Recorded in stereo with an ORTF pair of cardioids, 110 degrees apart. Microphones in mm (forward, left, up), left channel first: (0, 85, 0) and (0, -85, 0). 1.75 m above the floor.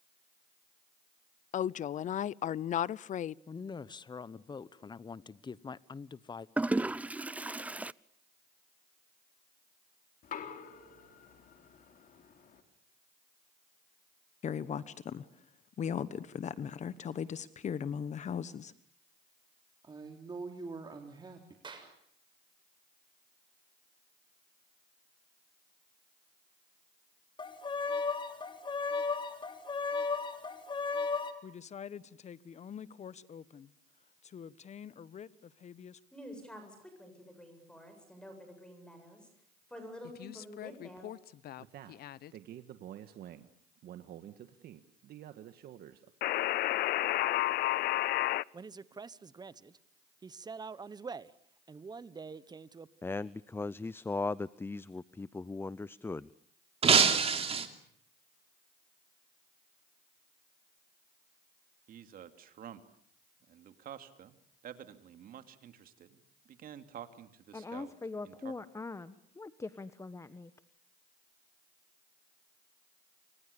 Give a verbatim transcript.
Ojo and I are not afraid. Or nurse her on the boat when I want to give my undivided... Harry watched them. We all did, for that matter, till they disappeared among the houses. I know you are unhappy. We decided to take the only course open, to obtain a writ of habeas... News travels quickly through the Green Forest and over the Green Meadows. For the little if you spread reports there... about, that, he added... They gave the boy a swing, one holding to the feet, the other the shoulders. Of... When his request was granted, he set out on his way, and one day came to a... And because he saw that these were people who understood... He's a trump, and Lukashka, evidently much interested, began talking to the and scout. And as for your poor arm, what difference will that make?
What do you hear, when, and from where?
1.5 s a woman speaking: 45° left, 0.7 m
3.5 s a woman speaking: 25° left, 1.0 m
6.6 s a toilet flushing: 10° right, 0.5 m
10.2 s knocking: 50° left, 3.5 m
14.4 s a woman speaking: 45° left, 1.1 m
19.8 s a man speaking: 25° right, 3.5 m
21.6 s a clap: 30° right, 6.5 m
27.4 s a violin: 30° left, 3.5 m
31.4 s a woman speaking: 40° left, 1.2 m
36.1 s a woman speaking: 5° left, 8 m
40.0 s a woman speaking: 65° left, 1.1 m
41.6 s a man speaking: 70° right, 1.6 m
46.2 s a buzzer: 70° left, 0.6 m
48.5 s a man speaking: 25° right, 1.2 m
53.0 s a man speaking: 15° left, 0.5 m
56.8 s breaking glass: 35° right, 3 m
61.9 s a man speaking: 60° right, 2.5 m
67.5 s a woman speaking: 15° left, 1.2 m